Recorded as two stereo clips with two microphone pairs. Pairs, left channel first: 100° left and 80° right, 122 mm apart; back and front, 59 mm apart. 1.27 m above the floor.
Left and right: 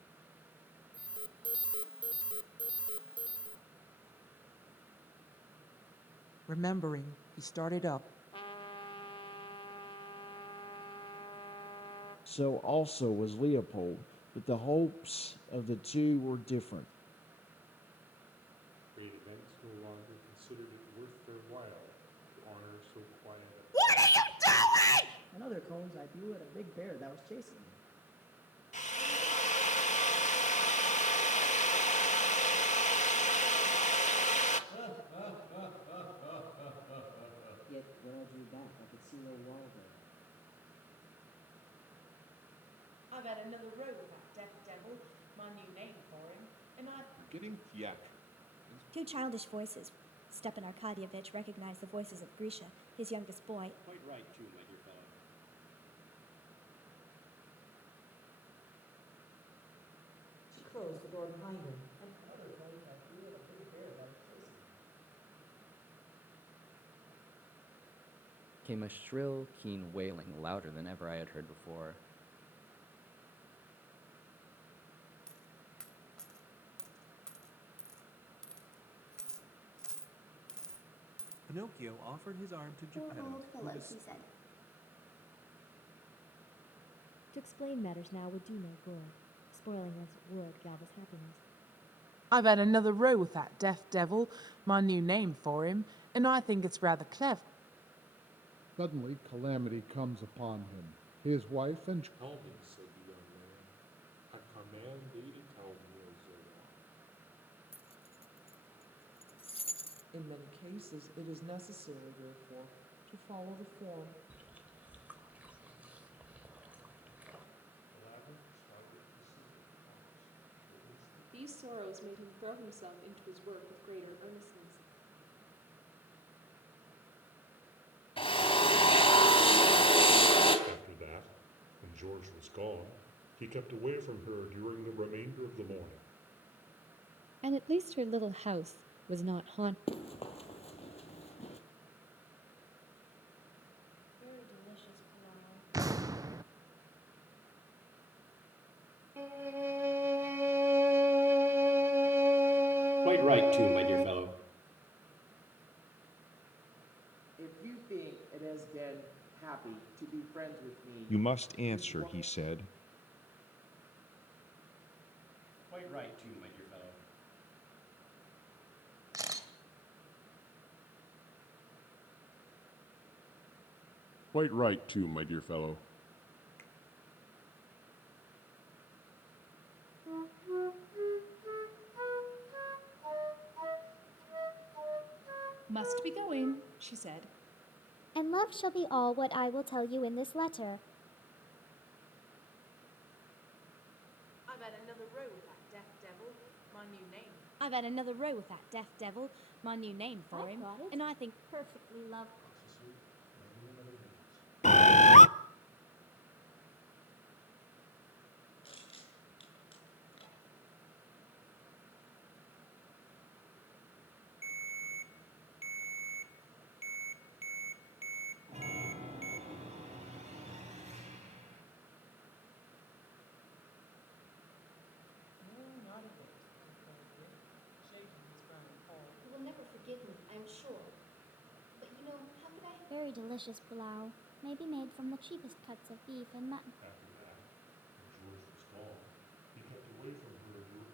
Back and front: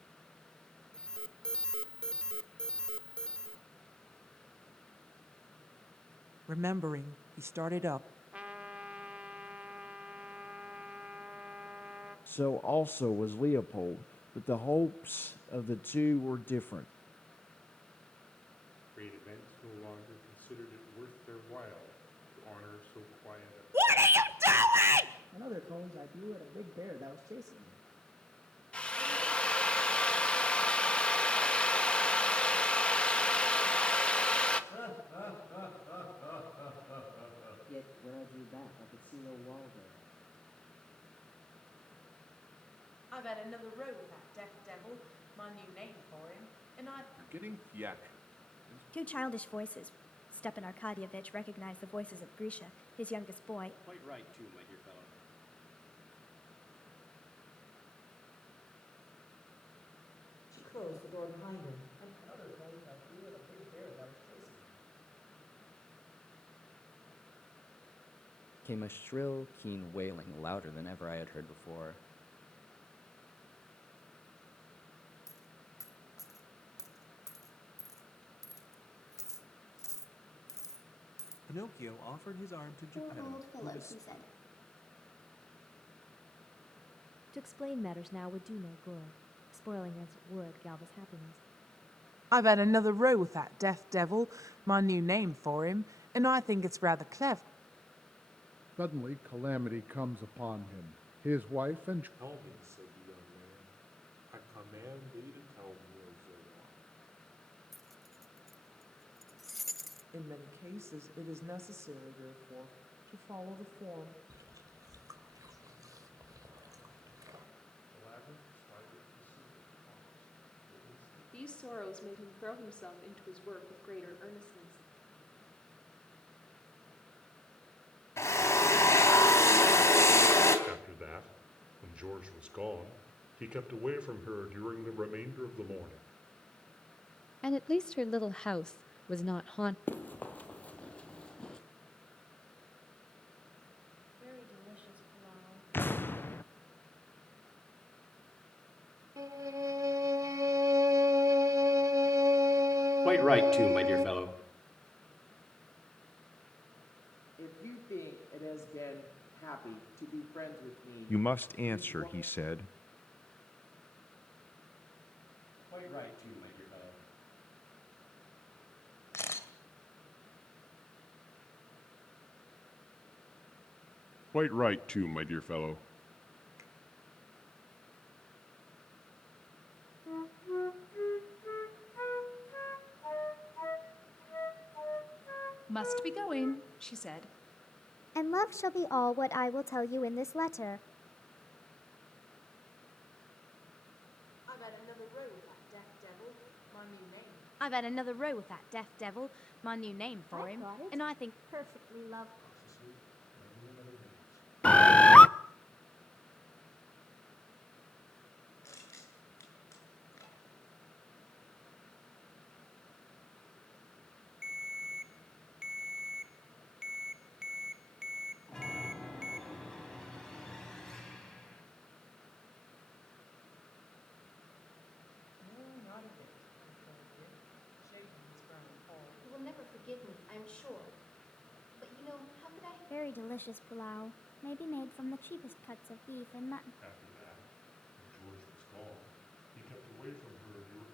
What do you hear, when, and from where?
0.9 s an alarm: 110° right, 1.5 m
6.5 s a woman speaking: 40° left, 0.8 m
8.3 s a trumpet: 65° left, 1.4 m
12.3 s a man speaking: 125° left, 0.5 m
19.0 s a man speaking: 120° right, 4.5 m
23.7 s a shout: 40° left, 1.7 m
25.3 s a man speaking: 10° left, 2 m
28.7 s a drill: 105° left, 1.8 m
34.7 s laughter: 130° left, 8.5 m
37.7 s a man speaking: 115° left, 2.5 m
43.1 s a woman speaking: 100° right, 7 m
47.2 s a man speaking: 60° right, 2.5 m
48.9 s a woman speaking: 115° right, 1.4 m
53.9 s a man speaking: 95° right, 3.5 m
60.5 s a man speaking: 165° left, 4 m
62.2 s a man speaking: 95° right, 8.5 m
68.7 s a man speaking: 150° right, 0.7 m
75.3 s a dropped coin: 175° right, 2 m
81.5 s a man speaking: 150° right, 1.4 m
83.0 s a woman speaking: 170° left, 4 m
87.3 s a woman speaking: 80° left, 0.7 m
92.3 s a woman speaking: 25° right, 0.5 m
98.8 s a man speaking: 60° right, 0.8 m
102.2 s a man speaking: 40° right, 4.5 m
107.7 s keys jangling: 90° left, 0.7 m
110.1 s a woman speaking: 40° right, 2 m
114.3 s chewing: straight ahead, 3.5 m
117.9 s a man speaking: 115° left, 7 m
121.3 s a woman speaking: 110° right, 4 m
128.2 s a drill: 140° left, 3.5 m
130.7 s a man speaking: 75° right, 3.5 m
137.4 s a woman speaking: 105° right, 0.6 m
139.9 s running footsteps: 125° left, 2.5 m; by 141.6 s 105° left, 2.5 m
144.2 s a woman speaking: 65° left, 5 m
145.7 s an explosion: 135° right, 0.5 m
149.2 s a violin: 10° right, 2 m
153.1 s a man speaking: 100° right, 3 m
157.4 s a woman speaking: 145° right, 3 m
161.1 s a man speaking: 125° left, 0.6 m
165.7 s a man speaking: 170° right, 8.5 m
169.1 s a camera shutter: 140° right, 2.5 m
174.3 s a man speaking: 110° left, 0.7 m
176.6 s a finger snap: 30° left, 2.5 m
180.1 s a flute: 135° right, 2.0 m
185.7 s a woman speaking: 100° right, 1.8 m
188.2 s a woman speaking: 145° left, 0.7 m
194.5 s a woman speaking: 175° right, 4.5 m
197.6 s a woman speaking: 110° right, 0.7 m
200.3 s a woman speaking: 30° right, 1.2 m
202.4 s a man speaking: 160° left, 5.5 m
204.6 s a bird: 110° left, 0.5 m
208.6 s crushing: 140° left, 7 m
214.4 s a ringtone: 75° left, 1.0 m
218.5 s a chime: 105° right, 7.5 m
225.4 s a woman speaking: 150° left, 6 m
229.2 s a woman speaking: 110° right, 6 m
232.9 s a woman speaking: 130° right, 1.1 m
236.8 s a man speaking: 110° right, 9.5 m